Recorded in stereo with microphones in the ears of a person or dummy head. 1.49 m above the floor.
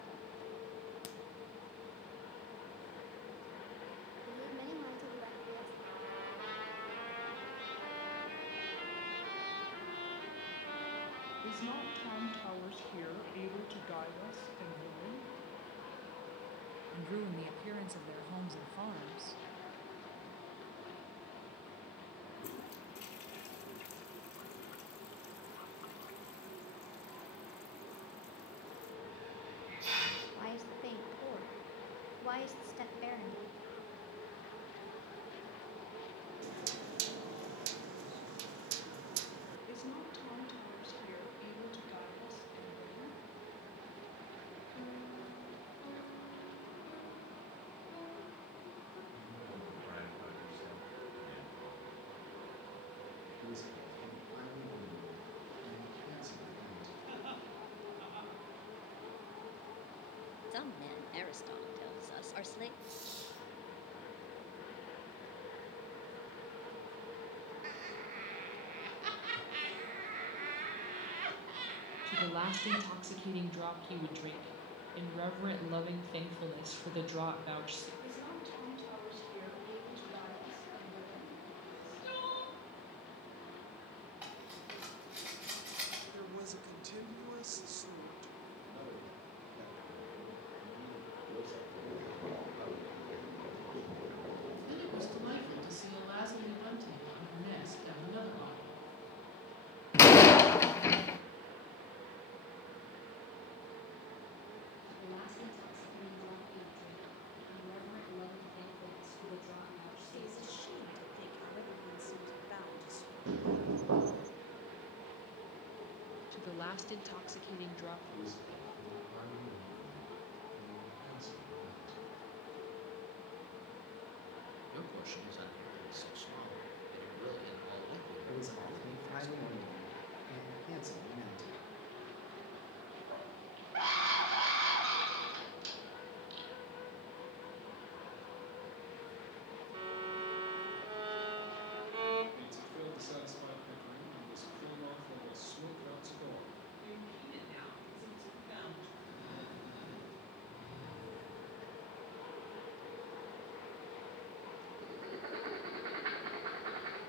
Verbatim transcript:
Is not Tom Towers here able to guide us and ruin? And ruin the appearance of their homes and farms. Why is the faint poor? Why is the steppe barren? Is not Tom Towers here able to guide us and ruin? He was unbelievable and handsome. Some men, Aristotle tells us, are slaves. To the last intoxicating drop he would drink, in reverent, loving thankfulness for the draught vouchsafed. Is not Tom Towers here able to guide us and ruin? There was a continuous snort. It was delightful to see a lazuli bunting on her nest of another one. The last intoxicating drop he would drink, in reverent, loving thankfulness for the draught vouchsafed. He is ashamed to think how everyone seems bound to swear. To the last intoxicating drop he was Your portion is unhappily so small that it will in all likelihood. It was awfully highly wonderful and handsomely meant. It's a failed to satisfy Pickering and was cooling off like a smoked out cigar. You mean it now, because it's bound.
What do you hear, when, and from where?
1.0 s a crack: 40° left (ahead or behind), 0.7 m
4.3 s a woman speaking: 20° right (ahead or behind), 0.7 m
5.8 s a trumpet: 60° right (ahead or behind), 5.5 m
11.4 s a woman speaking: 35° left (ahead or behind), 1.4 m
16.9 s a woman speaking: 50° right (ahead or behind), 0.6 m
22.4 s a toilet flushing: 50° left (ahead or behind), 0.7 m
29.0 s a hiss: 35° right (ahead or behind), 6.5 m
30.4 s a woman speaking: 55° left (ahead or behind), 1.0 m
36.4 s knocking: 70° right (ahead or behind), 0.5 m
39.7 s a woman speaking: 55° left (ahead or behind), 2.5 m
44.8 s a piano: 20° left (ahead or behind), 1.7 m
49.1 s a man speaking: 25° right (ahead or behind), 6.5 m
53.4 s a man speaking: 85° right, 5 m
57.1 s laughter: 40° right (ahead or behind), 1.7 m
60.5 s a woman speaking: 50° left (ahead or behind), 0.5 m
62.8 s a dropped coin: 60° right (ahead or behind), 6.5 m
67.6 s laughter: 40° right (ahead or behind), 0.7 m
72.1 s a woman speaking: 35° right (ahead or behind), 1.1 m
78.0 s a woman speaking: 30° right (ahead or behind), 6.5 m
81.6 s crying: 50° left (ahead or behind), 4 m
84.2 s cutlery clinking: 10° right (ahead or behind), 5 m
86.1 s a woman speaking: 75° right (ahead or behind), 1.0 m
88.7 s a man speaking: 35° right (ahead or behind), 4 m
91.7 s boiling: 15° right (ahead or behind), 3 m
94.7 s a woman speaking: 80° right, 3.5 m
99.9 s a door slam: 15° left (ahead or behind), 0.7 m
104.9 s a woman speaking: 35° left (ahead or behind), 1.9 m
110.1 s a woman speaking: 60° left (ahead or behind), 1.2 m
113.2 s knocking: 80° right, 0.6 m
116.3 s a woman speaking: 15° left (ahead or behind), 0.6 m
118.1 s a man speaking: 75° right (ahead or behind), 6 m
124.7 s a man speaking: 75° right (ahead or behind), 1.7 m
128.3 s a man speaking: 40° left (ahead or behind), 1.5 m
133.1 s a scream: 70° right (ahead or behind), 3.5 m
139.7 s a violin: 30° right (ahead or behind), 0.9 m
142.3 s a man speaking: 55° right (ahead or behind), 2.5 m
146.8 s a woman speaking: 35° right (ahead or behind), 6.5 m
149.0 s breathing: 40° left (ahead or behind), 3 m
154.8 s writing: 20° right (ahead or behind), 1.2 m